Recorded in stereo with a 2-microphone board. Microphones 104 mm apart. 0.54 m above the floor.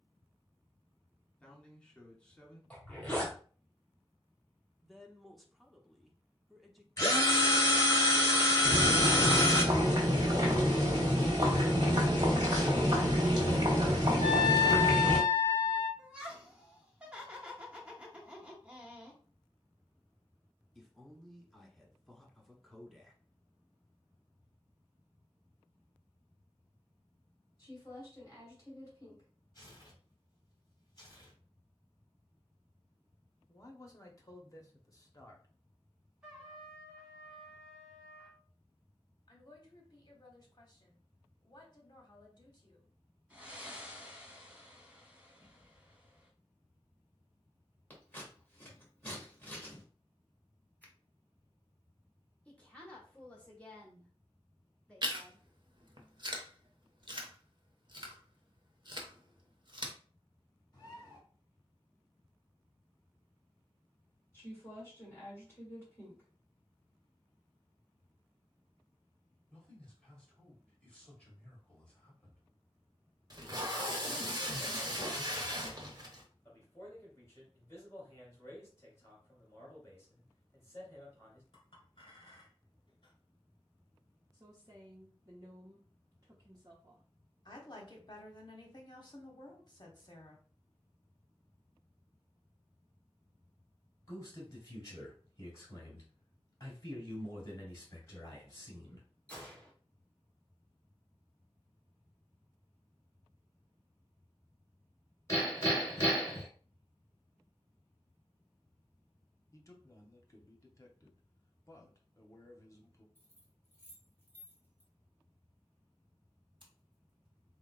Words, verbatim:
Founding showed seven. Then, most probably, her education. If only I had thought of a Kodak. She flushed an agitated pink. Why wasn't I told this at the start? I'm going to repeat your brother's question. What did Norhala do to you? He cannot fool us again, they said. She flushed an agitated pink. Nothing is past hope if such a miracle has happened. But before they could reach it, invisible hands raised Tick-Tock from the marble basin and set him upon his... So saying, the gnome took himself off. I'd like it better than anything else in the world, said Sarah. Ghost of the future, he exclaimed. I fear you more than any specter I have seen. He took none that could be detected, but, aware of his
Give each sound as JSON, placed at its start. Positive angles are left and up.
{"t": 1.4, "sound": "a man speaking", "side_deg": 10, "distance_m": 1.1}
{"t": 2.7, "sound": "a zipper", "side_deg": 10, "distance_m": 1.3}
{"t": 4.8, "sound": "a woman speaking", "side_deg": 0, "distance_m": 0.8}
{"t": 7.0, "sound": "a drill", "side_deg": 30, "distance_m": 2.5}
{"t": 8.6, "sound": "boiling", "side_deg": -40, "distance_m": 1.3}
{"t": 14.2, "sound": "a trumpet", "side_deg": 35, "distance_m": 2.0}
{"t": 16.0, "sound": "laughter", "side_deg": -10, "distance_m": 0.9}
{"t": 20.8, "sound": "a man speaking", "side_deg": 0, "distance_m": 1.1}
{"t": 27.6, "sound": "a woman speaking", "side_deg": 35, "distance_m": 2.5}
{"t": 29.6, "sound": "tearing paper", "side_deg": 35, "distance_m": 2.0}
{"t": 33.5, "sound": "a man speaking", "side_deg": 35, "distance_m": 0.8}
{"t": 36.2, "sound": "a trumpet", "side_deg": -5, "distance_m": 1.5}
{"t": 39.3, "sound": "a woman speaking", "side_deg": 40, "distance_m": 1.1}
{"t": 43.3, "sound": "breathing", "side_deg": -15, "distance_m": 0.9}
{"t": 47.9, "sound": "scissors", "side_deg": 20, "distance_m": 1.6}
{"t": 50.8, "sound": "a finger snap", "side_deg": 15, "distance_m": 0.8}
{"t": 52.5, "sound": "a woman speaking", "side_deg": 10, "distance_m": 1.4}
{"t": 55.0, "sound": "chewing", "side_deg": -50, "distance_m": 0.7}
{"t": 60.7, "sound": "a bird", "side_deg": 40, "distance_m": 2.5}
{"t": 64.3, "sound": "a woman speaking", "side_deg": 20, "distance_m": 1.8}
{"t": 69.5, "sound": "a man speaking", "side_deg": 10, "distance_m": 1.8}
{"t": 73.3, "sound": "tape being pulled", "side_deg": -40, "distance_m": 1.0}
{"t": 76.5, "sound": "a man speaking", "side_deg": 25, "distance_m": 2.0}
{"t": 81.5, "sound": "a clink", "side_deg": 55, "distance_m": 1.5}
{"t": 84.3, "sound": "a woman speaking", "side_deg": -35, "distance_m": 0.9}
{"t": 87.5, "sound": "a woman speaking", "side_deg": 45, "distance_m": 1.0}
{"t": 94.1, "sound": "a man speaking", "side_deg": 30, "distance_m": 2.5}
{"t": 99.3, "sound": "a gunshot", "side_deg": 10, "distance_m": 1.3}
{"t": 105.3, "sound": "hammering", "side_deg": 30, "distance_m": 2.0}
{"t": 109.5, "sound": "a man speaking", "side_deg": 30, "distance_m": 0.8}
{"t": 113.2, "sound": "keys jangling", "side_deg": 20, "distance_m": 1.9}
{"t": 116.6, "sound": "scissors", "side_deg": -55, "distance_m": 1.0}